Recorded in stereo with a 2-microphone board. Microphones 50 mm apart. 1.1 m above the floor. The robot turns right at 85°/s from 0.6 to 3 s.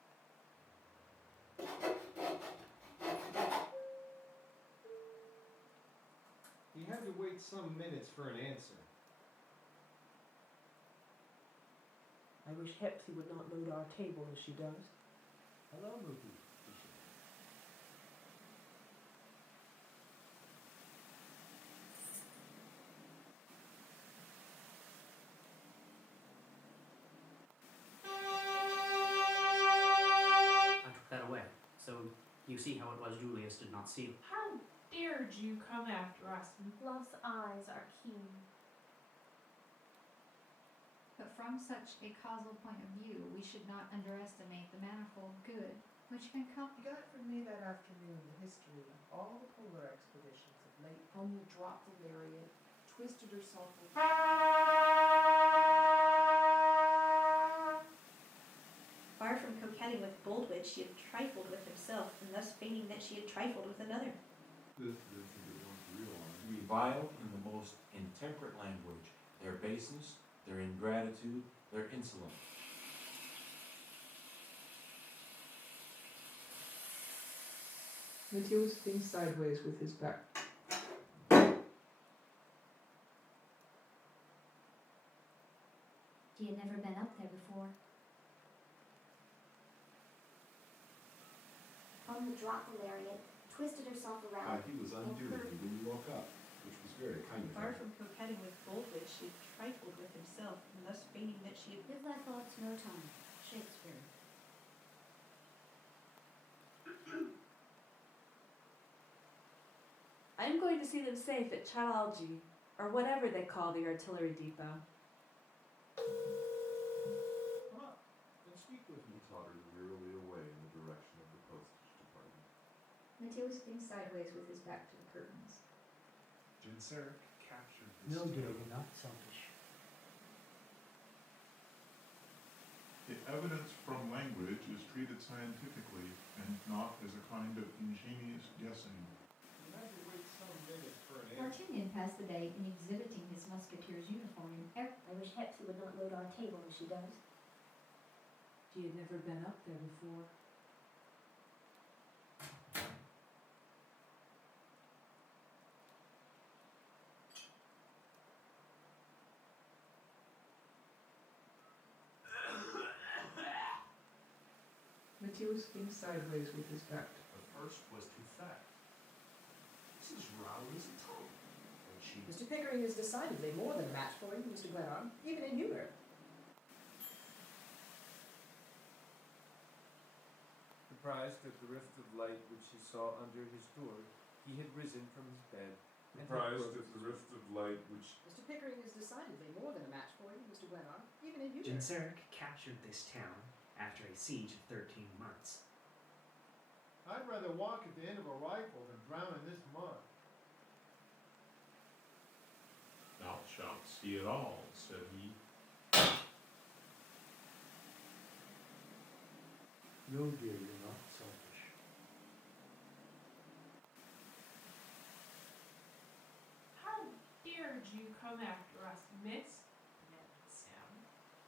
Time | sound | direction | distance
1.6 | sawing | 80° right | 1.9 m
3.7 | a chime | 80° left | 0.9 m
6.7 | a man speaking | 35° left (ahead or behind) | 0.6 m
12.4 | a woman speaking | 35° left (ahead or behind) | 0.5 m
15.7 | a man speaking | 30° left (ahead or behind) | 0.5 m
21.9 | keys jangling | 55° left (ahead or behind) | 0.8 m
28.0 | a violin | 45° right (ahead or behind) | 0.9 m
30.8 | a man speaking | 35° right (ahead or behind) | 0.7 m
34.2 | a woman speaking | 25° left (ahead or behind) | 1.7 m
36.8 | a woman speaking | 55° left (ahead or behind) | 0.6 m
41.2 | a woman speaking | 75° left (ahead or behind) | 0.9 m
46.8 | a woman speaking | 70° right (ahead or behind) | 0.8 m
51.1 | a woman speaking | 10° left (ahead or behind) | 0.8 m
54.0 | a trumpet | 75° left (ahead or behind) | 1.0 m
59.2 | a woman speaking | 30° right (ahead or behind) | 0.7 m
64.8 | a man speaking | 30° left (ahead or behind) | 1.3 m
66.4 | a man speaking | 35° right (ahead or behind) | 1.1 m
72.3 | frying | 35° right (ahead or behind) | 0.6 m
78.3 | a woman speaking | 20° left (ahead or behind) | 1.0 m
80.3 | a door slam | 65° left (ahead or behind) | 1.2 m
86.4 | a woman speaking | 5° right (ahead or behind) | 0.9 m
92.0 | a woman speaking | 40° right (ahead or behind) | 1.2 m
94.4 | a man speaking | 45° right (ahead or behind) | 1.4 m
97.5 | a woman speaking | 10° right (ahead or behind) | 1.1 m
101.9 | a woman speaking | 35° right (ahead or behind) | 0.7 m
106.8 | throat clearing | 15° left (ahead or behind) | 1.1 m
110.4 | a woman speaking | 90° left | 0.5 m
116.0 | a phone ringing | 65° left (ahead or behind) | 0.8 m
117.7 | a man speaking | 30° left (ahead or behind) | 1.9 m
119.1 | a man speaking | 45° left (ahead or behind) | 1.6 m
123.2 | a woman speaking | 55° left (ahead or behind) | 1.0 m
126.6 | a man speaking | 75° right (ahead or behind) | 0.7 m
128.1 | a man speaking | 30° left (ahead or behind) | 0.6 m
133.1 | a man speaking | 20° right (ahead or behind) | 1.1 m
139.6 | a man speaking | 55° left (ahead or behind) | 1.0 m
141.3 | a woman speaking | 30° left (ahead or behind) | 1.9 m
145.1 | a woman speaking | 40° left (ahead or behind) | 1.6 m
148.7 | a woman speaking | 15° left (ahead or behind) | 1.6 m
152.4 | a microwave | 45° right (ahead or behind) | 0.6 m
157.3 | a clink | 25° left (ahead or behind) | 1.5 m
162.2 | a cough | 45° left (ahead or behind) | 0.6 m
165.2 | a woman speaking | 35° left (ahead or behind) | 1.0 m
167.3 | a man speaking | 30° left (ahead or behind) | 1.8 m
172.3 | a man speaking | 55° left (ahead or behind) | 0.8 m
177.0 | a microwave | 35° left (ahead or behind) | 1.8 m
180.9 | a man speaking | 60° left (ahead or behind) | 0.6 m
186.1 | a man speaking | 20° right (ahead or behind) | 0.5 m
188.2 | a man speaking | 25° right (ahead or behind) | 0.6 m
191.6 | a man speaking | 15° right (ahead or behind) | 0.6 m
197.1 | a man speaking | 30° left (ahead or behind) | 0.9 m
203.2 | a man speaking | 15° left (ahead or behind) | 0.8 m
205.9 | breaking glass | 20° left (ahead or behind) | 0.9 m
210.1 | a man speaking | 50° right (ahead or behind) | 0.5 m
216.8 | a woman speaking | 30° left (ahead or behind) | 1.9 m